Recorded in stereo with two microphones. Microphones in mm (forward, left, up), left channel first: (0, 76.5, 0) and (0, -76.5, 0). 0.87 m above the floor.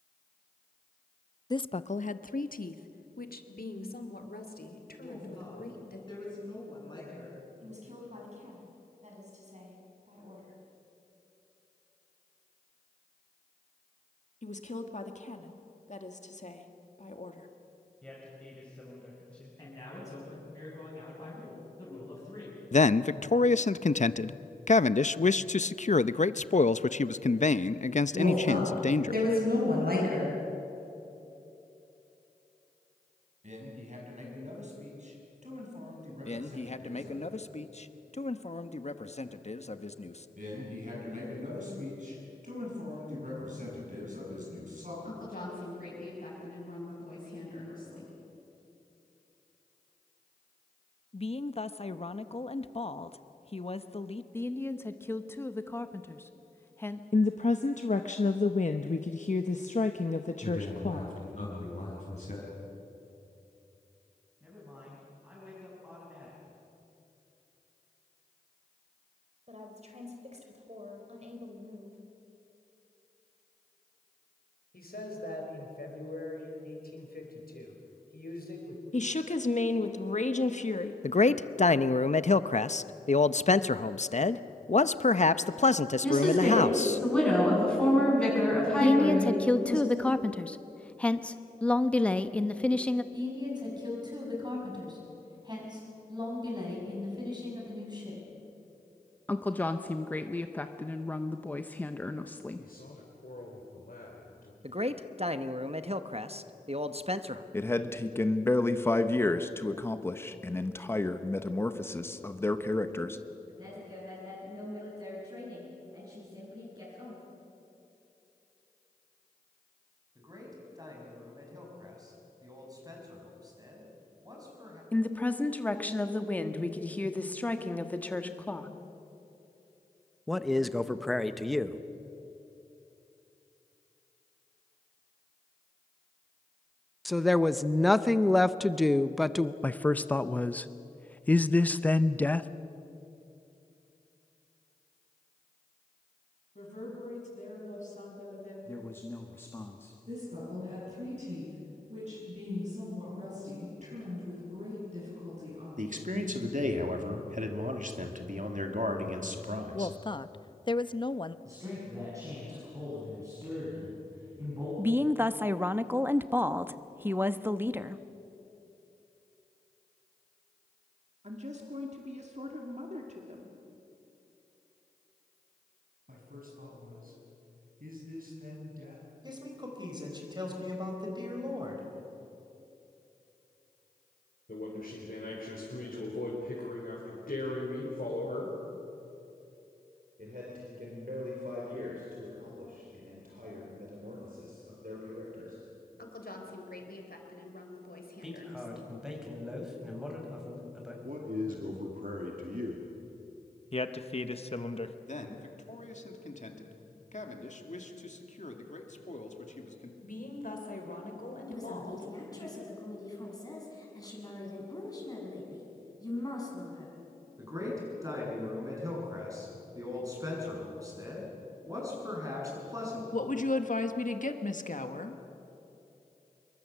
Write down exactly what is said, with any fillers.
This buckle had three teeth, which, being somewhat rusty, turned with great difficulty. He was killed by the cat, that is to say, by order. He was killed by the cannon, that is to say, by order. Then, victorious and contented, Cavendish wished to secure the great spoils which he was conveying against any chance of danger. There was no one like her. Then he had to make another speech to inform the representatives of his new. Being thus ironical and bald, he was the lead. The Indians had killed two of the carpenters. Hence, In the present direction of the wind, we could hear the striking of the church clock. He shook his mane with rage and fury. The great dining room at Hillcrest, the old Spencer homestead, was perhaps the pleasantest room in the house. The widow of the former vicar of The Indians had Highbury. killed two of the carpenters, hence long delay in the finishing of. The Indians had killed two of the carpenters, hence long delay in the finishing of the new ship. Uncle John seemed greatly affected and wrung the boy's hand earnestly. He sought to quarrel with the lad, but The great dining room at Hillcrest, the old Spencer. It had taken barely five years to accomplish an entire metamorphosis of their characters. Connecticut had had no military training, and she simply kept home. The great dining room at Hillcrest, the old Spencer homestead, was perhaps. In the present direction of the wind, we could hear the striking of the church clock. What is Gopher Prairie to you? So there was nothing left to do but to. My first thought was, is this then death? Reverberates there above sound out of every. There was no response. This buckle had three teeth, which, being somewhat rusty, turned with great difficulty on. The experience of the day, however, had admonished them to be on their guard against surprise. Wolf thought there was no one. The strength of that chant took hold of him, stirred him. Emboldened. Being thus ironical and bald, he was the leader. I'm just going to be a sort of mother to them. My first thought was, is this then death? Gives me cookies and she tells me about the dear Lord. No wonder she's been anxious for me to avoid Pickering after daring me to follow her. It had taken barely five years to accomplish an entire metamorphosis of their characters. Uncle John seemed greatly affected and wrung the boy's hand Beat hard earnestly. and bacon loaf in a modern oven about. What is Gopher Prairie to you? He had to feed his cylinder. Then, victorious and contented, Cavendish wished to secure the great spoils which he was. Con- Being thus ironical and He was a bald. leading actress of the Comédie Française, and she married an Englishman lately. You must know her. The great dining room at Hillcrest, the old Spencer homestead, was perhaps the pleasant. What would you advise me to get, Miss Gower?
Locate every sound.
1.5 s a woman speaking: 25° left (ahead or behind), 0.5 m; by 6.0 s 85° left, 4 m
5.0 s a woman speaking: 30° left (ahead or behind), 9.5 m
7.6 s a woman speaking: 50° right (ahead or behind), 6.5 m
14.4 s a woman speaking: 50° left (ahead or behind), 1.8 m
18.0 s a man speaking: 5° left (ahead or behind), 4 m
19.6 s a man speaking: 20° left (ahead or behind), 8 m
22.7 s a man speaking: 50° left (ahead or behind), 0.6 m
28.1 s a woman speaking: 85° right, 7 m
33.4 s a man speaking: 50° right (ahead or behind), 5.5 m
36.2 s a man speaking: 45° left (ahead or behind), 1.1 m
40.4 s a man speaking: 55° right (ahead or behind), 9 m
45.0 s a woman speaking: 60° left (ahead or behind), 7 m
51.1 s a woman speaking: 40° left (ahead or behind), 0.8 m
54.3 s a woman speaking: 15° left (ahead or behind), 1.1 m
57.1 s a woman speaking: 50° left (ahead or behind), 0.8 m
60.4 s a man speaking: 45° left (ahead or behind), 5.5 m
64.4 s a man speaking: 10° right (ahead or behind), 6.5 m
69.5 s a woman speaking: 45° right (ahead or behind), 4 m
74.7 s a man speaking: 80° left, 5 m
78.9 s a woman speaking: 50° left (ahead or behind), 1.4 m
81.0 s a man speaking: 50° left (ahead or behind), 0.6 m
86.0 s a woman speaking: 5° left (ahead or behind), 8 m
88.8 s a woman speaking: 10° left (ahead or behind), 1.0 m
93.1 s a woman speaking: 30° right (ahead or behind), 7.5 m
99.3 s a woman speaking: 10° left (ahead or behind), 0.9 m
102.6 s a man speaking: 70° left (ahead or behind), 3 m
104.6 s a man speaking: 40° right (ahead or behind), 1.0 m
107.5 s a man speaking: 15° left (ahead or behind), 0.9 m
113.5 s a woman speaking: 35° right (ahead or behind), 9.5 m
120.2 s a man speaking: 25° right (ahead or behind), 6.5 m
124.9 s a woman speaking: 10° left (ahead or behind), 1.5 m
130.3 s a man speaking: centre (ahead or behind), 0.9 m
137.1 s a woman speaking: centre (ahead or behind), 0.6 m
139.6 s a man speaking: 10° left (ahead or behind), 0.6 m
146.6 s a woman speaking: 55° left (ahead or behind), 7 m
148.7 s a man speaking: 15° left (ahead or behind), 1.5 m
150.1 s a woman speaking: 50° right (ahead or behind), 9.5 m
155.8 s a man speaking: 55° right (ahead or behind), 2.5 m
159.7 s a woman speaking: 30° left (ahead or behind), 0.7 m
161.4 s a man speaking: 20° right (ahead or behind), 6.5 m
164.8 s a woman speaking: 15° right (ahead or behind), 0.8 m
171.2 s a woman speaking: 45° right (ahead or behind), 2 m
176.1 s a man speaking: 65° right (ahead or behind), 6.5 m
179.2 s a man speaking: 30° right (ahead or behind), 5 m
184.5 s a man speaking: 65° left (ahead or behind), 4.5 m
190.2 s a man speaking: 65° right (ahead or behind), 4 m
196.0 s a woman speaking: 80° left, 4 m
198.2 s a man speaking: 5° right (ahead or behind), 5.5 m
201.0 s a man speaking: 60° right (ahead or behind), 2 m
203.7 s a man speaking: 40° left (ahead or behind), 1.1 m
205.1 s a man speaking: 50° left (ahead or behind), 2.5 m
210.0 s a woman speaking: 65° left (ahead or behind), 4 m
211.5 s a woman speaking: 25° left (ahead or behind), 6.5 m
217.4 s a man speaking: 20° right (ahead or behind), 8 m
223.1 s a woman speaking: 55° left (ahead or behind), 1.6 m